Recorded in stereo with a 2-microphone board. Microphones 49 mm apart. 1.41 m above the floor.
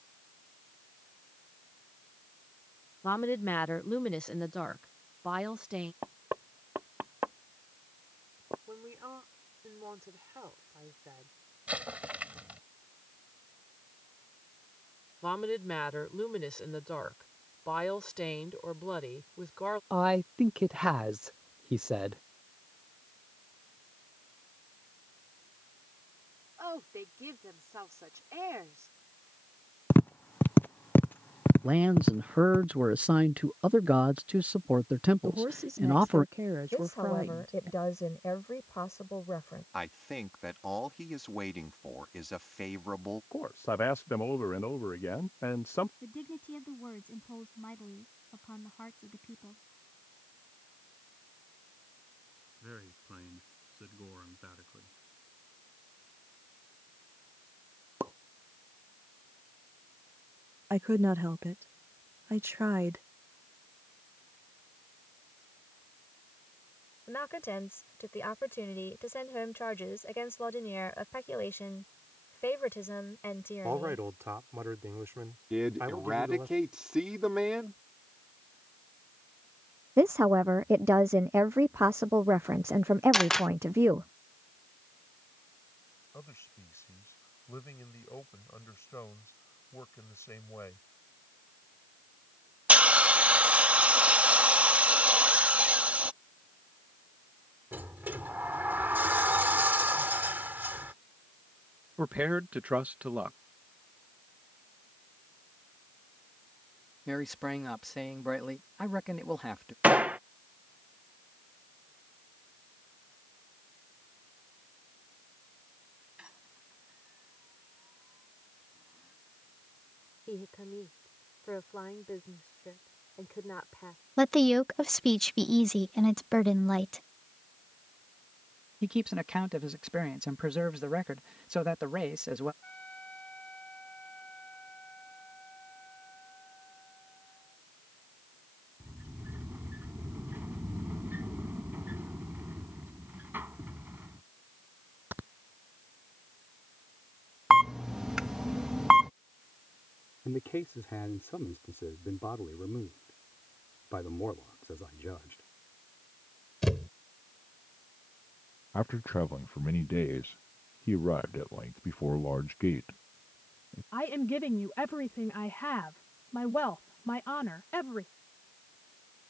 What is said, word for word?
Vomited matter luminous in the dark. Bile stain. When we are in want of help, I said. Vomited matter luminous in the dark. Bile stained or bloody with garlic. I think it has, he said. Oh, they give themselves such airs. Lands and herds were assigned to other gods to support their temples. The horses and offering carriage were frightened. However, it does in every possible reference. I think that all he is waiting for is a favorable course. I've asked him over and over again, and some... The dignity of the words imposed mightily upon the hearts of the people. Very plain, said Gore emphatically. I could not help it. I tried. The malcontents took the opportunity to send home charges against Laudonnière of peculation, favoritism, and tyranny. All right, old top, muttered the Englishman. Did Eradicate see the man? This, however, it does in every possible reference and from every point of view. Other species, living in the open under stones, work in the same way. Prepared to trust to luck. Mary sprang up, saying brightly, I reckon it will have to. He had come east for a flying business trip and could not pass. Let the yoke of speech be easy and its burden light. He keeps an account of his experience and preserves the record so that the race as well. And the cases had, in some instances, been bodily removed, by the Morlocks, as I judged. After traveling for many days, he arrived at length before a large gate. I am giving you everything I have, my wealth, my honor, everything.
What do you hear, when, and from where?
3.0 s a woman speaking: 60° left (ahead or behind); by 5.9 s 25° right (ahead or behind)
6.0 s knocking: 50° right (ahead or behind)
8.7 s a woman speaking: 75° right (ahead or behind)
11.7 s an explosion: 30° right (ahead or behind)
15.2 s a woman speaking: 15° left (ahead or behind)
19.9 s a man speaking: 15° right (ahead or behind)
26.6 s a woman speaking: 85° right
29.9 s tapping: 40° left (ahead or behind)
31.6 s a man speaking: 30° right (ahead or behind)
35.2 s a woman speaking: 85° right
36.7 s a woman speaking: 85° left
39.7 s a man speaking: centre (ahead or behind)
43.3 s a man speaking: 60° left (ahead or behind)
46.0 s a woman speaking: 30° left (ahead or behind)
52.6 s a man speaking: 15° right (ahead or behind)
58.0 s a pop: 45° right (ahead or behind)
60.7 s a woman speaking: 60° right (ahead or behind)
67.1 s a woman speaking: 55° left (ahead or behind)
73.6 s a man speaking: 60° right (ahead or behind)
75.5 s a man speaking: 15° right (ahead or behind)
80.0 s a woman speaking: 60° right (ahead or behind)
83.1 s a camera shutter: 10° left (ahead or behind)
86.1 s a man speaking: 65° left (ahead or behind)
92.7 s a hiss: 30° right (ahead or behind)
97.7 s a sliding door: 40° right (ahead or behind)
102.0 s a man speaking: 30° right (ahead or behind)
107.1 s a man speaking: centre (ahead or behind)
109.8 s a gunshot: 30° right (ahead or behind)
116.2 s a squeak: 20° right (ahead or behind)
120.3 s a woman speaking: 35° left (ahead or behind)
124.2 s a woman speaking: 5° left (ahead or behind)
128.8 s a man speaking: 15° right (ahead or behind)
132.6 s a trumpet: 35° left (ahead or behind)
138.8 s a sliding door: 45° right (ahead or behind)
145.1 s snoring: 40° right (ahead or behind)
147.5 s a camera shutter: 10° right (ahead or behind)
150.2 s a man speaking: 50° left (ahead or behind)
156.6 s a thud: 5° left (ahead or behind)
158.7 s a man speaking: 50° left (ahead or behind)
163.9 s a woman speaking: 50° left (ahead or behind)